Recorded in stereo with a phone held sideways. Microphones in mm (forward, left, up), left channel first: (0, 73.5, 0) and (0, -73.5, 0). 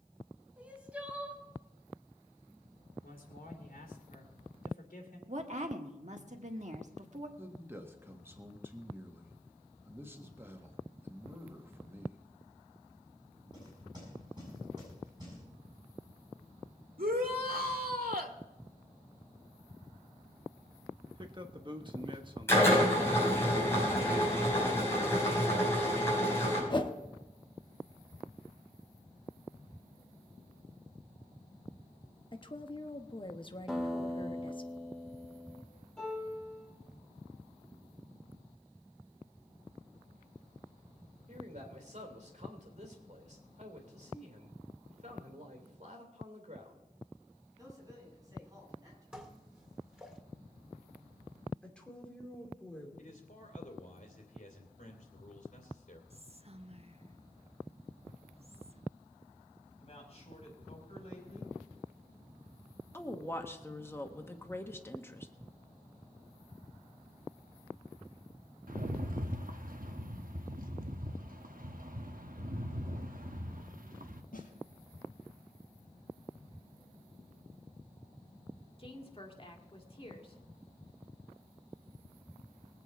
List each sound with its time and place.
0.6 s crying: 10° right (ahead or behind), 1.7 m
3.0 s a man speaking: 75° left (ahead or behind), 3.5 m
5.3 s a woman speaking: 50° right (ahead or behind), 1.5 m
7.4 s a man speaking: 15° right (ahead or behind), 1.7 m
13.5 s knocking: 30° right (ahead or behind), 7.5 m
17.0 s a shout: 80° right, 2.0 m
21.1 s a man speaking: 35° right (ahead or behind), 1.2 m
22.5 s a drill: 15° left (ahead or behind), 6.5 m
26.7 s a whoosh: 30° left (ahead or behind), 0.9 m
32.3 s a woman speaking: 35° left (ahead or behind), 1.0 m
33.7 s a guitar: 5° right (ahead or behind), 1.5 m
36.0 s a piano: 5° left (ahead or behind), 8.5 m
41.3 s a man speaking: 55° right (ahead or behind), 3 m
47.6 s a man speaking: 25° right (ahead or behind), 7 m
49.1 s dishes clattering: 5° right (ahead or behind), 1.9 m
51.6 s a woman speaking: 5° left (ahead or behind), 3 m
53.0 s a man speaking: 70° left (ahead or behind), 2.5 m
56.1 s whispering: 45° right (ahead or behind), 0.6 m
59.8 s a man speaking: 45° left (ahead or behind), 4.5 m
62.9 s a woman speaking: 15° left (ahead or behind), 1.3 m
68.7 s a rattle: 70° right (ahead or behind), 0.9 m
74.3 s a snare drum: 65° left (ahead or behind), 4 m
78.8 s a woman speaking: 40° left (ahead or behind), 1.7 m